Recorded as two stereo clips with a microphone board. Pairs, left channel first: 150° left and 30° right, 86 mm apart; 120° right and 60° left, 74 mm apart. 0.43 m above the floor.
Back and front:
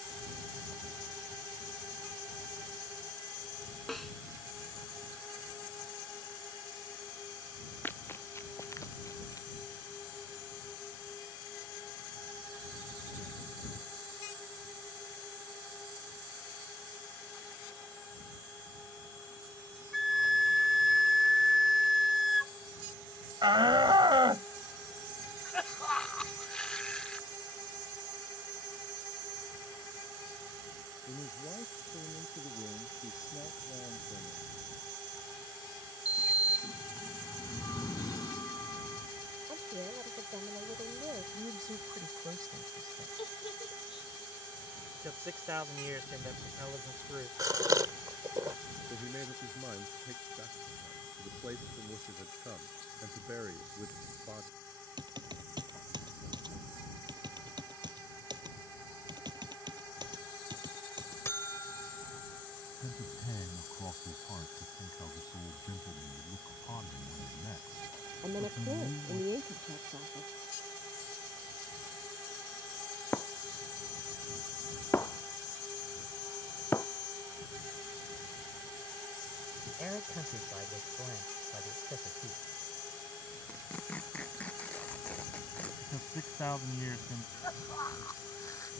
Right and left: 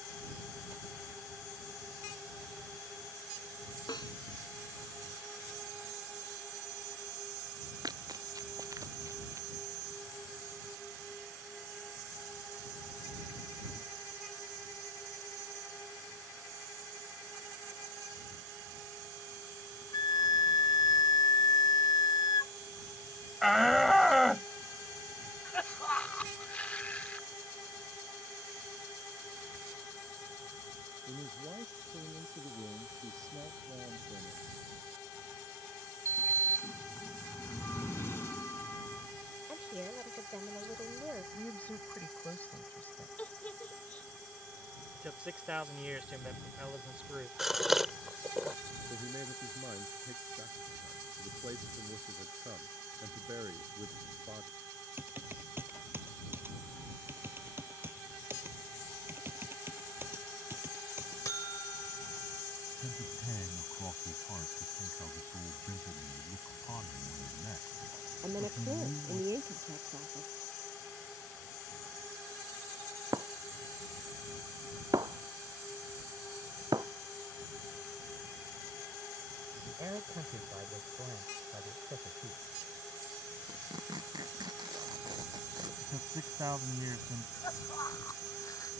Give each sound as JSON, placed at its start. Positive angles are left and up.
{"t": 3.9, "sound": "a snare drum", "azimuth_deg": -120}
{"t": 7.8, "sound": "running footsteps", "azimuth_deg": 85}
{"t": 19.9, "sound": "a flute", "azimuth_deg": -120}
{"t": 23.4, "sound": "a shout", "azimuth_deg": -30}
{"t": 25.4, "sound": "a cough", "azimuth_deg": -150}
{"t": 31.1, "sound": "a man speaking", "azimuth_deg": 100}
{"t": 36.0, "sound": "a sliding door", "azimuth_deg": -170}
{"t": 39.5, "sound": "a woman speaking", "azimuth_deg": -10}
{"t": 41.3, "sound": "a woman speaking", "azimuth_deg": -60}
{"t": 43.2, "sound": "a giggle", "azimuth_deg": 170}
{"t": 45.0, "sound": "a man speaking", "azimuth_deg": 0}
{"t": 47.4, "sound": "a gasp", "azimuth_deg": -25}
{"t": 48.9, "sound": "a man speaking", "azimuth_deg": 30}
{"t": 55.0, "sound": "typing on a keyboard", "azimuth_deg": 0}
{"t": 61.2, "sound": "a buzzer", "azimuth_deg": -155}
{"t": 62.8, "sound": "a man speaking", "azimuth_deg": -175}
{"t": 68.2, "sound": "a woman speaking", "azimuth_deg": 15}
{"t": 73.1, "sound": "breaking glass", "azimuth_deg": 90}
{"t": 79.7, "sound": "a man speaking", "azimuth_deg": 60}
{"t": 83.5, "sound": "tearing paper", "azimuth_deg": 75}
{"t": 85.8, "sound": "a man speaking", "azimuth_deg": 90}
{"t": 87.3, "sound": "a cough", "azimuth_deg": -160}